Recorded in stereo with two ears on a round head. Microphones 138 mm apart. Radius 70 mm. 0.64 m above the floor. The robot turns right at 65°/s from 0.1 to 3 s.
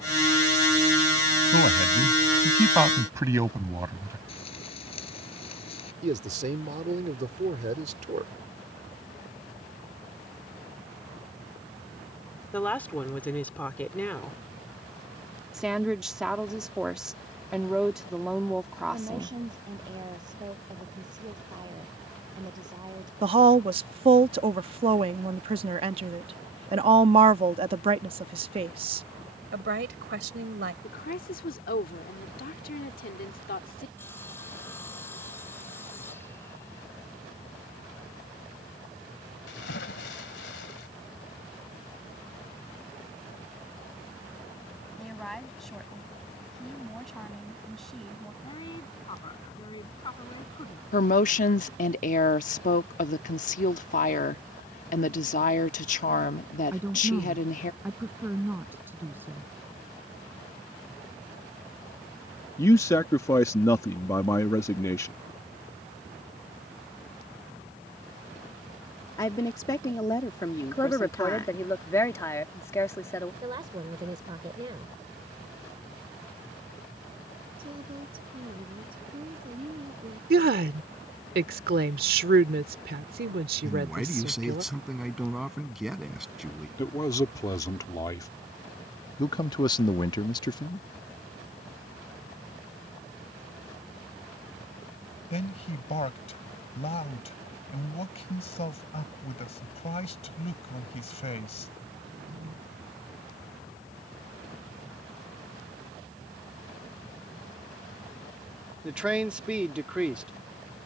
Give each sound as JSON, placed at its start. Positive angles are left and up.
{"t": 1.5, "sound": "a man speaking", "azimuth_deg": 105}
{"t": 4.3, "sound": "frying", "side_deg": 35}
{"t": 6.0, "sound": "a man speaking", "side_deg": -45}
{"t": 12.5, "sound": "a woman speaking", "side_deg": 10}
{"t": 15.5, "sound": "a woman speaking", "side_deg": -5}
{"t": 18.9, "sound": "a woman speaking", "side_deg": -30}
{"t": 23.2, "sound": "a woman speaking", "side_deg": -35}
{"t": 29.5, "sound": "a woman speaking", "side_deg": -75}
{"t": 30.8, "sound": "a woman speaking", "side_deg": 60}
{"t": 34.0, "sound": "sawing", "side_deg": 15}
{"t": 39.5, "sound": "a splash", "side_deg": 70}
{"t": 45.0, "sound": "a woman speaking", "side_deg": 0}
{"t": 48.4, "sound": "a woman speaking", "side_deg": 30}
{"t": 50.9, "sound": "a woman speaking", "side_deg": 55}
{"t": 56.7, "sound": "a woman speaking", "side_deg": -15}
{"t": 62.6, "sound": "a man speaking", "side_deg": 20}
{"t": 69.2, "sound": "a woman speaking", "side_deg": 20}
{"t": 70.7, "sound": "a woman speaking", "side_deg": 15}
{"t": 73.4, "sound": "a woman speaking", "side_deg": -25}
{"t": 77.6, "sound": "a woman speaking", "side_deg": -35}
{"t": 80.3, "sound": "a woman speaking", "side_deg": -60}
{"t": 83.6, "sound": "a man speaking", "side_deg": 0}
{"t": 86.8, "sound": "a man speaking", "side_deg": 20}
{"t": 89.2, "sound": "a man speaking", "side_deg": 25}
{"t": 95.3, "sound": "a man speaking", "side_deg": 40}
{"t": 102.0, "sound": "a drawer", "side_deg": -75}
{"t": 108.8, "sound": "a man speaking", "side_deg": -5}